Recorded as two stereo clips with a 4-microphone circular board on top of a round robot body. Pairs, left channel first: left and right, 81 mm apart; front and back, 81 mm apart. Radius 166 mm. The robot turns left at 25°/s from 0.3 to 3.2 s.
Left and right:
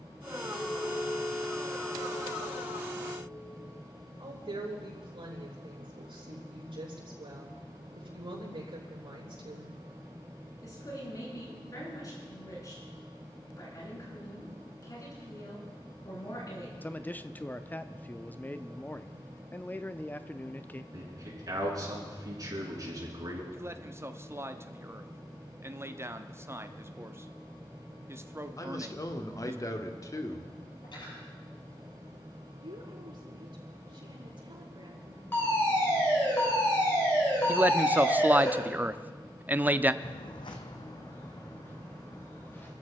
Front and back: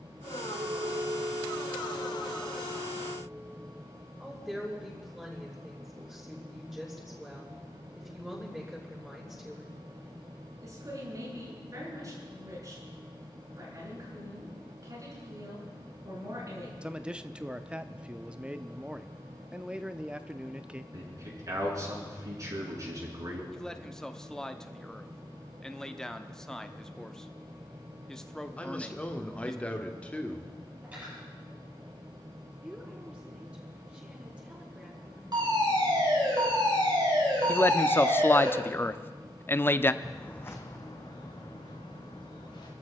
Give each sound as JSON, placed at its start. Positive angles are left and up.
{"t": 0.5, "sound": "a clink", "azimuth_deg": 165, "distance_m": 0.7}
{"t": 4.2, "sound": "a woman speaking", "azimuth_deg": -95, "distance_m": 7.0}
{"t": 10.6, "sound": "a woman speaking", "azimuth_deg": 135, "distance_m": 7.5}
{"t": 16.8, "sound": "a man speaking", "azimuth_deg": 120, "distance_m": 0.9}
{"t": 20.9, "sound": "a man speaking", "azimuth_deg": -130, "distance_m": 6.0}
{"t": 23.5, "sound": "a man speaking", "azimuth_deg": -75, "distance_m": 1.2}
{"t": 28.6, "sound": "a man speaking", "azimuth_deg": 70, "distance_m": 1.9}
{"t": 30.8, "sound": "cutlery clinking", "azimuth_deg": 110, "distance_m": 10.0}
{"t": 32.6, "sound": "a woman speaking", "azimuth_deg": -105, "distance_m": 6.5}
{"t": 35.3, "sound": "a fire alarm", "azimuth_deg": 150, "distance_m": 9.5}
{"t": 37.5, "sound": "a man speaking", "azimuth_deg": -40, "distance_m": 0.9}
{"t": 40.0, "sound": "footsteps", "azimuth_deg": 90, "distance_m": 1.1}